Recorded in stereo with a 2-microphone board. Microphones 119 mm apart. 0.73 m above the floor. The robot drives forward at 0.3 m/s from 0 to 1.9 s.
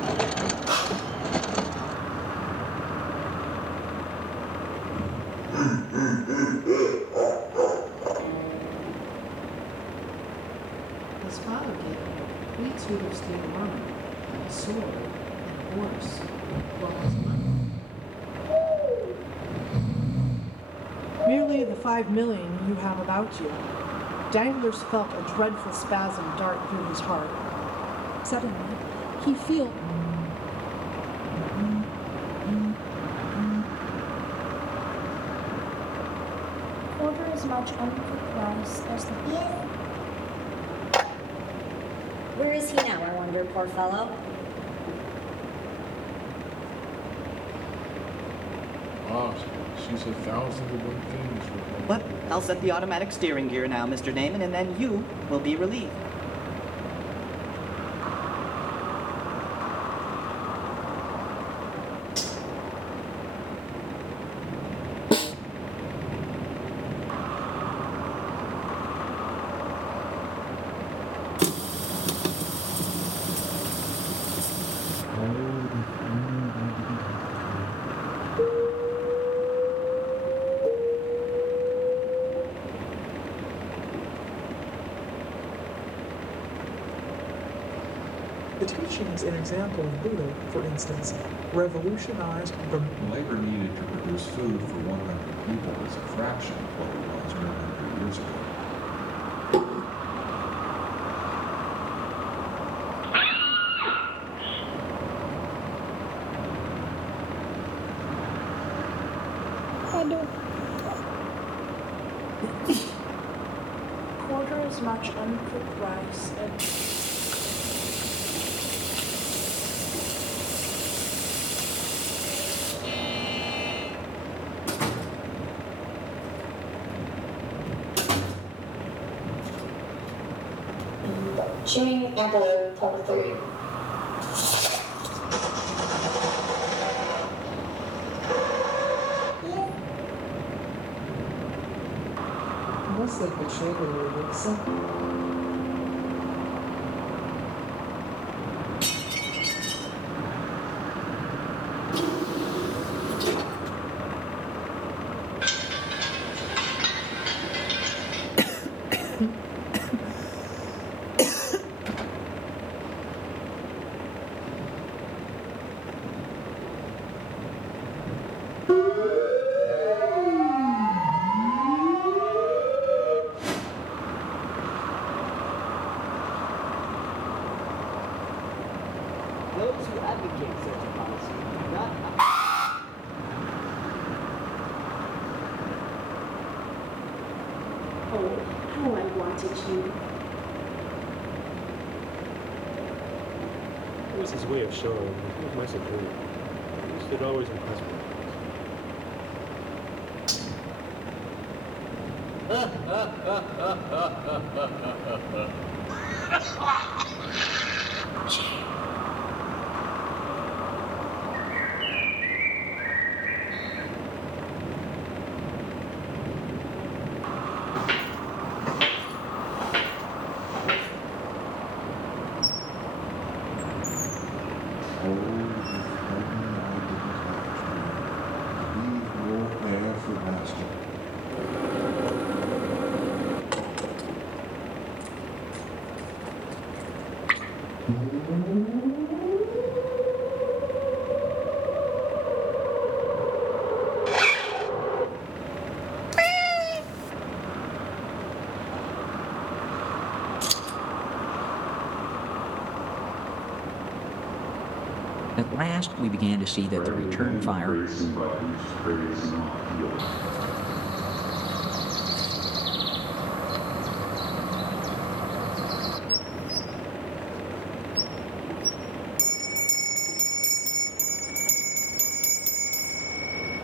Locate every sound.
0.7 s breathing: 40° right (ahead or behind), 3 m
5.0 s laughter: 30° left (ahead or behind), 8 m
8.2 s a piano: 65° right (ahead or behind), 8.5 m
11.2 s a woman speaking: 35° right (ahead or behind), 8 m
16.4 s snoring: 10° right (ahead or behind), 6 m
21.3 s a woman speaking: 50° left (ahead or behind), 1.4 m
28.2 s a woman speaking: 50° left (ahead or behind), 1.1 m
29.8 s a phone buzzing: 60° left (ahead or behind), 3 m
31.5 s a phone buzzing: 15° right (ahead or behind), 1.1 m
36.8 s a woman speaking: 35° right (ahead or behind), 1.5 m
39.2 s a child speaking: 30° right (ahead or behind), 5.5 m
40.9 s a clap: 10° left (ahead or behind), 1.6 m
42.4 s a woman speaking: 55° right (ahead or behind), 3 m
49.0 s a man speaking: 5° right (ahead or behind), 3.5 m
51.9 s a man speaking: 10° right (ahead or behind), 1.3 m
62.2 s cutlery clinking: 5° left (ahead or behind), 7.5 m
65.1 s a snare drum: 45° left (ahead or behind), 0.6 m
71.4 s a running tap: 70° right (ahead or behind), 1.0 m
75.1 s a man speaking: 60° left (ahead or behind), 3 m
78.4 s an alarm: 35° right (ahead or behind), 6.5 m
88.6 s a woman speaking: 30° right (ahead or behind), 1.9 m
93.0 s a man speaking: 35° right (ahead or behind), 9.5 m
99.5 s dishes clattering: 80° right, 1.1 m
103.0 s a scream: 25° left (ahead or behind), 6 m
109.7 s a child speaking: 55° right (ahead or behind), 0.7 m
112.4 s a sneeze: 25° left (ahead or behind), 1.6 m
114.1 s a woman speaking: 15° left (ahead or behind), 3 m
116.6 s frying: 5° right (ahead or behind), 4 m
122.8 s a buzzer: 10° left (ahead or behind), 2.5 m
124.7 s a door slam: 20° left (ahead or behind), 4.5 m
128.0 s a door slam: 55° right (ahead or behind), 5.5 m
131.0 s chewing: 60° right (ahead or behind), 7.5 m
135.3 s sawing: 30° right (ahead or behind), 4 m
139.4 s a child speaking: 20° left (ahead or behind), 7 m
142.9 s a woman speaking: 60° right (ahead or behind), 2.5 m
144.7 s a guitar: 30° left (ahead or behind), 1.4 m
148.8 s dishes clattering: 45° right (ahead or behind), 7.5 m
151.9 s a drawer: 40° right (ahead or behind), 7 m
155.4 s a chime: 10° right (ahead or behind), 3.5 m
158.4 s a cough: 20° left (ahead or behind), 0.7 m
161.8 s a gunshot: centre (ahead or behind), 2.5 m
168.7 s a siren: 25° left (ahead or behind), 9 m; by 173.2 s 10° right (ahead or behind), 6 m
173.3 s a whoosh: 5° right (ahead or behind), 0.8 m
179.6 s a man speaking: 50° left (ahead or behind), 2.0 m
182.2 s an alarm: 15° left (ahead or behind), 4.5 m
188.1 s a woman speaking: 5° right (ahead or behind), 8.5 m
194.1 s a man speaking: 55° right (ahead or behind), 1.4 m
200.3 s cutlery clinking: 35° right (ahead or behind), 3 m
202.5 s laughter: 60° right (ahead or behind), 3 m
205.9 s a cough: 5° right (ahead or behind), 1.8 m
208.3 s whispering: 40° right (ahead or behind), 4.5 m
211.3 s a bird: 5° left (ahead or behind), 3.5 m
217.8 s footsteps: centre (ahead or behind), 5.5 m; by 220.9 s 20° left (ahead or behind), 5.5 m
222.4 s a squeak: 5° right (ahead or behind), 9 m
225.0 s a man speaking: 45° right (ahead or behind), 5 m
231.3 s a microwave: 15° right (ahead or behind), 0.8 m
233.5 s a crack: 10° right (ahead or behind), 2.5 m
237.9 s a whoosh: 40° left (ahead or behind), 3 m
244.1 s a zipper: 5° left (ahead or behind), 1.0 m
246.1 s a cat meowing: 5° right (ahead or behind), 0.6 m
250.4 s scissors: 60° right (ahead or behind), 0.8 m
255.4 s a man speaking: 5° right (ahead or behind), 0.6 m
256.8 s a man speaking: 25° left (ahead or behind), 8 m
260.0 s a bird: 45° right (ahead or behind), 0.7 m
266.1 s dishes clattering: 15° left (ahead or behind), 0.8 m
269.2 s a bell: 35° left (ahead or behind), 1.8 m
271.0 s a bell: 55° right (ahead or behind), 2 m